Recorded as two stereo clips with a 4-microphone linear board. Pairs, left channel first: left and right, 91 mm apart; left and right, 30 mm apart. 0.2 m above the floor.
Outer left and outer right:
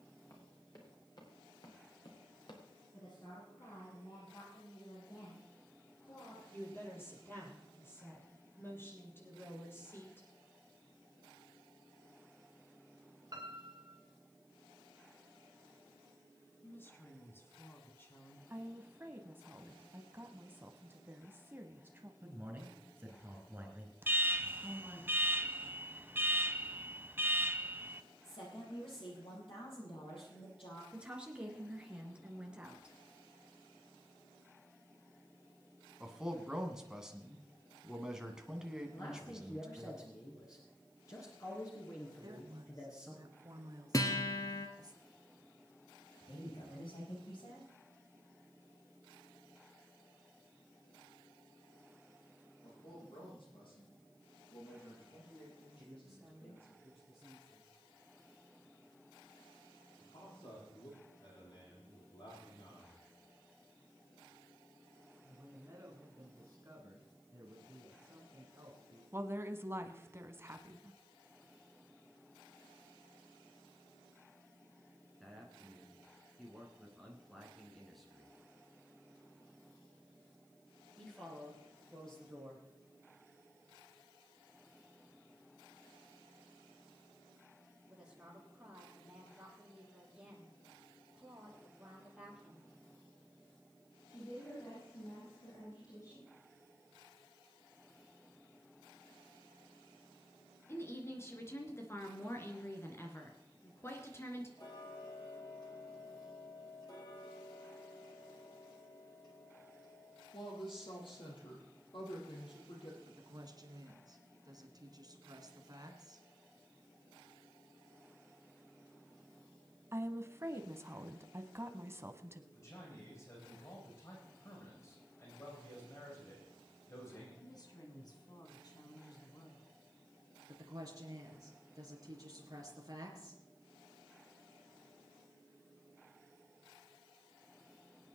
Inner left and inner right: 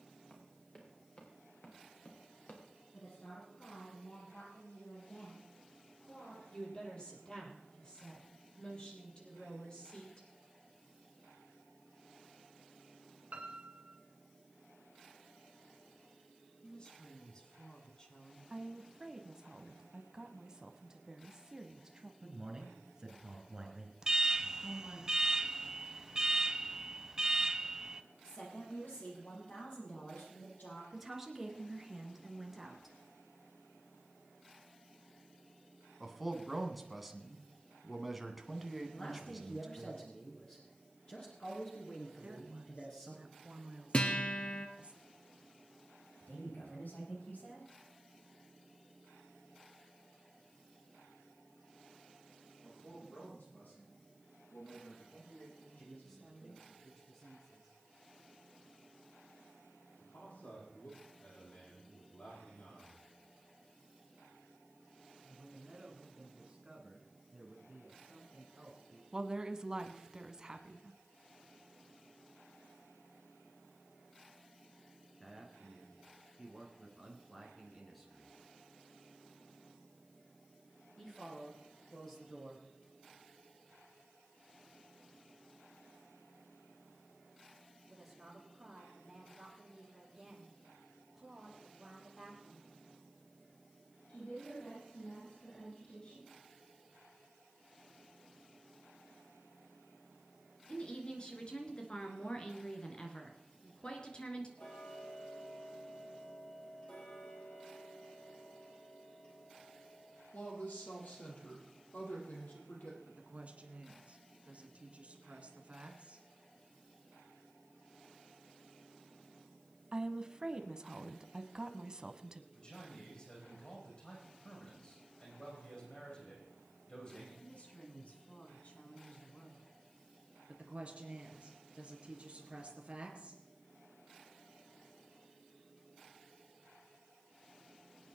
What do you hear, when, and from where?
0.3 s running footsteps: 45° left (ahead or behind), 4.5 m; by 2.6 s 60° left (ahead or behind), 3.5 m
2.9 s a woman speaking: 60° left (ahead or behind), 6.5 m
6.5 s a woman speaking: 30° left (ahead or behind), 6.5 m
13.3 s a piano: 50° right (ahead or behind), 2 m
16.6 s a woman speaking: 25° left (ahead or behind), 2 m
18.5 s a woman speaking: 25° right (ahead or behind), 1.0 m
22.2 s a man speaking: 20° right (ahead or behind), 2.5 m
24.0 s an alarm: 25° right (ahead or behind), 0.7 m
28.2 s a woman speaking: 75° left (ahead or behind), 7 m
30.9 s a woman speaking: 10° right (ahead or behind), 3 m
36.0 s a man speaking: 5° right (ahead or behind), 1.7 m
38.9 s a man speaking: 35° left (ahead or behind), 3 m
42.2 s a woman speaking: 45° right (ahead or behind), 2.5 m
43.9 s a guitar: 40° left (ahead or behind), 1.6 m
46.2 s a woman speaking: 75° left (ahead or behind), 8 m
52.6 s a man speaking: 80° left, 9 m
55.8 s a man speaking: centre (ahead or behind), 5 m
60.0 s a man speaking: 65° left (ahead or behind), 7 m
65.2 s a man speaking: 30° right (ahead or behind), 2.5 m
69.1 s a woman speaking: 25° right (ahead or behind), 1.3 m
75.2 s a man speaking: centre (ahead or behind), 3 m
81.0 s a woman speaking: 10° left (ahead or behind), 5 m
87.9 s a woman speaking: 5° right (ahead or behind), 6.5 m
94.1 s a woman speaking: 40° left (ahead or behind), 10 m
100.7 s a woman speaking: 30° left (ahead or behind), 2.5 m
104.6 s ticking: 45° left (ahead or behind), 4.5 m
110.3 s a woman speaking: 70° left (ahead or behind), 5 m
113.1 s a woman speaking: 50° right (ahead or behind), 1.9 m
119.9 s a woman speaking: 30° right (ahead or behind), 1.1 m
122.5 s a man speaking: 35° left (ahead or behind), 7.5 m
127.4 s a woman speaking: 45° left (ahead or behind), 2 m
130.5 s a woman speaking: 40° right (ahead or behind), 4 m